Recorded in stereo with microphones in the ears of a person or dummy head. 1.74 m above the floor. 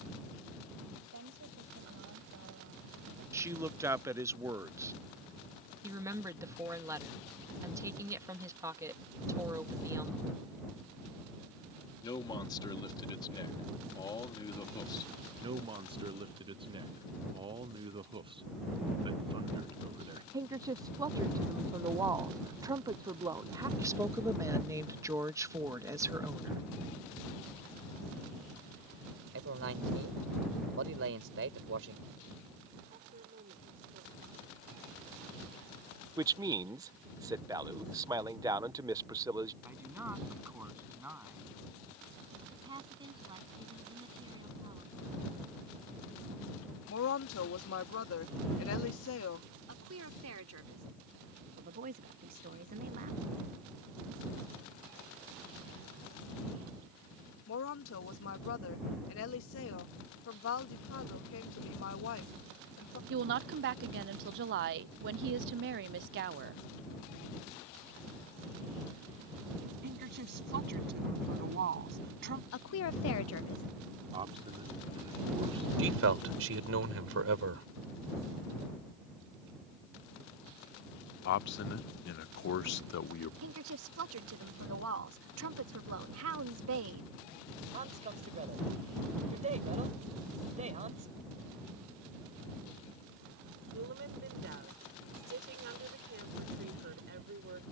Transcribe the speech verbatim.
She looked up at his words. He remembered the foreign letter, and taking it from his pocket, tore open the envelope. No monster lifted its neck. All knew the hoofs. No monster lifted its neck. All knew the hoofs that thundered over there. Handkerchiefs fluttered to them from the wall. Trumpets were blown. He spoke of a man named George Ford as her owner. April nineteenth. Body lay in state at Washington. Which means, said Baloo, smiling down into Miss Priscilla's... I do not, of course, deny. Passive intellect is an immaterial power. Moronto was my brother at Eliseo. A queer affair, Jervis. Well, the boys got these stories and they laughed. Moronto was my brother at Eliseo. From Val di Prado came to be my wife. He will not come back again until July, when he is to marry Miss Gower. Handkerchiefs fluttered to him from the walls. Trump. A queer affair, Jervis. Obstinate. She felt she had known him forever. Obstinate in a course that we... Handkerchiefs fluttered to them from the walls. Trumpets were blown. Hounds bayed. Hans comes together. Good day, Meadow. Good day, Hans. Suleiman bin David, sitting under the camphor tree, heard every word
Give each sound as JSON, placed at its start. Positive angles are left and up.
{"t": 1.1, "sound": "a woman speaking", "side_deg": -70}
{"t": 3.3, "sound": "a woman speaking", "side_deg": -15}
{"t": 5.8, "sound": "a woman speaking", "side_deg": -15}
{"t": 12.0, "sound": "a man speaking", "side_deg": 25}
{"t": 15.4, "sound": "a man speaking", "side_deg": -25}
{"t": 20.3, "sound": "a woman speaking", "side_deg": -20}
{"t": 23.8, "sound": "a woman speaking", "side_deg": -15}
{"t": 29.3, "sound": "a man speaking", "side_deg": -70}
{"t": 32.9, "sound": "a woman speaking", "side_deg": -40}
{"t": 36.2, "sound": "a man speaking", "side_deg": -20}
{"t": 39.6, "sound": "a man speaking", "side_deg": -10}
{"t": 42.4, "sound": "a woman speaking", "side_deg": -25}
{"t": 46.9, "sound": "a woman speaking", "side_deg": 80}
{"t": 49.7, "sound": "a woman speaking", "side_deg": -90}
{"t": 51.6, "sound": "a woman speaking", "side_deg": -45}
{"t": 57.5, "sound": "a woman speaking", "side_deg": 80}
{"t": 63.1, "sound": "a woman speaking", "side_deg": -55}
{"t": 69.8, "sound": "a woman speaking", "side_deg": -55}
{"t": 72.5, "sound": "a woman speaking", "side_deg": 80}
{"t": 74.1, "sound": "a man speaking", "side_deg": -30}
{"t": 75.8, "sound": "a man speaking", "side_deg": -75}
{"t": 81.2, "sound": "a man speaking", "side_deg": 65}
{"t": 83.4, "sound": "a woman speaking", "side_deg": -80}
{"t": 87.7, "sound": "a man speaking", "side_deg": -35}
{"t": 93.7, "sound": "a woman speaking", "side_deg": -55}